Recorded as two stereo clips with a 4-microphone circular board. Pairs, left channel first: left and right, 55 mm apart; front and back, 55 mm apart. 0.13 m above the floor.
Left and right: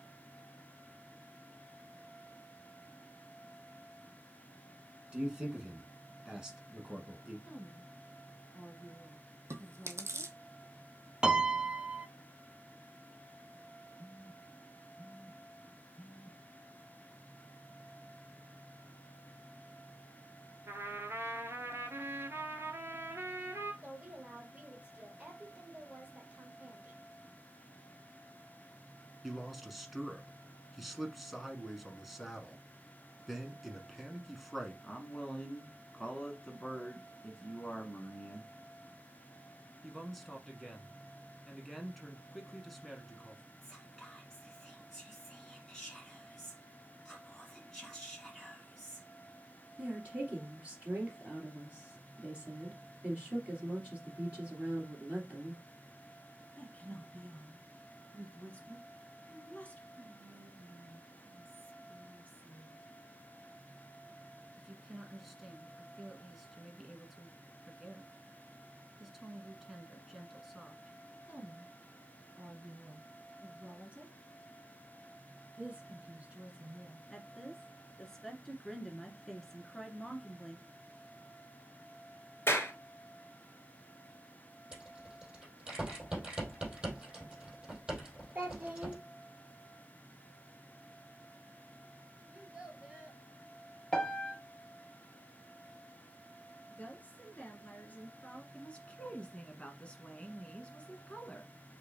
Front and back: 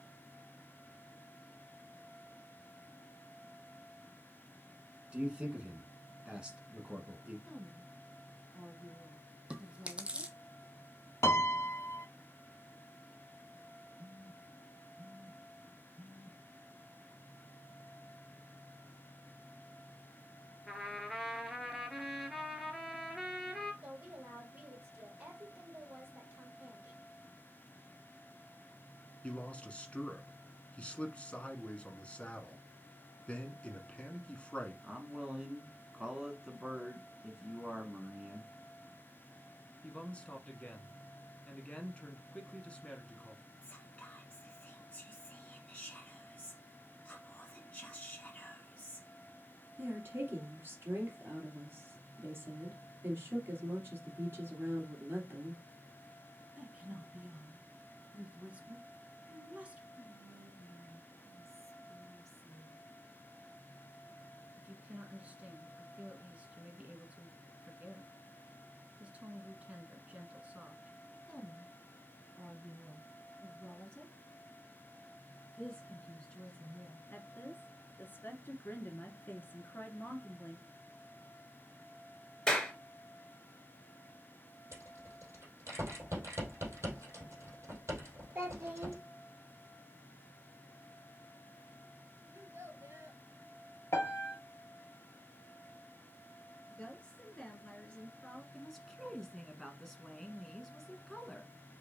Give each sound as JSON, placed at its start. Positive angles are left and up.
{"t": 5.1, "sound": "a man speaking", "azimuth_deg": -145, "distance_m": 1.3}
{"t": 7.5, "sound": "a woman speaking", "azimuth_deg": -130, "distance_m": 1.3}
{"t": 9.5, "sound": "chewing", "azimuth_deg": -115, "distance_m": 0.8}
{"t": 11.2, "sound": "a piano", "azimuth_deg": -15, "distance_m": 0.5}
{"t": 14.0, "sound": "a phone buzzing", "azimuth_deg": -160, "distance_m": 3.5}
{"t": 20.7, "sound": "a trumpet", "azimuth_deg": -95, "distance_m": 0.9}
{"t": 23.8, "sound": "a woman speaking", "azimuth_deg": -155, "distance_m": 3.0}
{"t": 29.2, "sound": "a man speaking", "azimuth_deg": 0, "distance_m": 1.1}
{"t": 34.8, "sound": "a man speaking", "azimuth_deg": 125, "distance_m": 1.4}
{"t": 39.8, "sound": "a man speaking", "azimuth_deg": 10, "distance_m": 1.1}
{"t": 43.6, "sound": "whispering", "azimuth_deg": 20, "distance_m": 1.4}
{"t": 49.8, "sound": "a woman speaking", "azimuth_deg": -150, "distance_m": 3.0}
{"t": 56.6, "sound": "a woman speaking", "azimuth_deg": 135, "distance_m": 1.8}
{"t": 60.0, "sound": "whispering", "azimuth_deg": -90, "distance_m": 1.8}
{"t": 64.6, "sound": "a woman speaking", "azimuth_deg": -175, "distance_m": 1.3}
{"t": 71.3, "sound": "a woman speaking", "azimuth_deg": -55, "distance_m": 1.7}
{"t": 77.1, "sound": "a woman speaking", "azimuth_deg": 15, "distance_m": 1.4}
{"t": 82.5, "sound": "a clap", "azimuth_deg": 70, "distance_m": 1.9}
{"t": 84.7, "sound": "a rattle", "azimuth_deg": -160, "distance_m": 3.0}
{"t": 88.3, "sound": "a child speaking", "azimuth_deg": -140, "distance_m": 2.5}
{"t": 92.3, "sound": "a child speaking", "azimuth_deg": -160, "distance_m": 1.4}
{"t": 93.9, "sound": "a piano", "azimuth_deg": 15, "distance_m": 1.2}
{"t": 96.7, "sound": "a woman speaking", "azimuth_deg": 55, "distance_m": 2.0}
{"t": 98.5, "sound": "a woman speaking", "azimuth_deg": 75, "distance_m": 1.1}